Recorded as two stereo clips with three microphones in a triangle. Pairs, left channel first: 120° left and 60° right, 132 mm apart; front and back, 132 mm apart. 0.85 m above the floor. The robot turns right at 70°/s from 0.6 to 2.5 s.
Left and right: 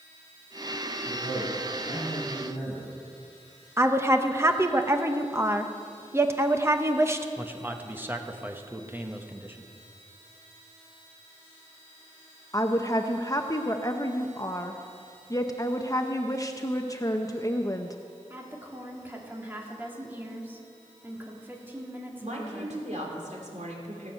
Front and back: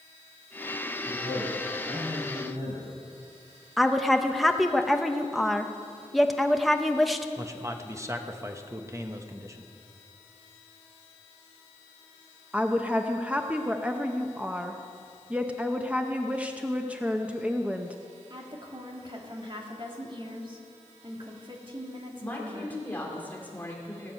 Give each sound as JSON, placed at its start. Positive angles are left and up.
{"t": 1.1, "sound": "a man speaking", "azimuth_deg": 50, "distance_m": 6.5}
{"t": 3.8, "sound": "a woman speaking", "azimuth_deg": -90, "distance_m": 0.8}
{"t": 7.4, "sound": "a man speaking", "azimuth_deg": -125, "distance_m": 1.0}
{"t": 12.5, "sound": "a woman speaking", "azimuth_deg": 115, "distance_m": 0.6}
{"t": 18.3, "sound": "a woman speaking", "azimuth_deg": -135, "distance_m": 2.0}
{"t": 22.2, "sound": "a woman speaking", "azimuth_deg": -75, "distance_m": 2.5}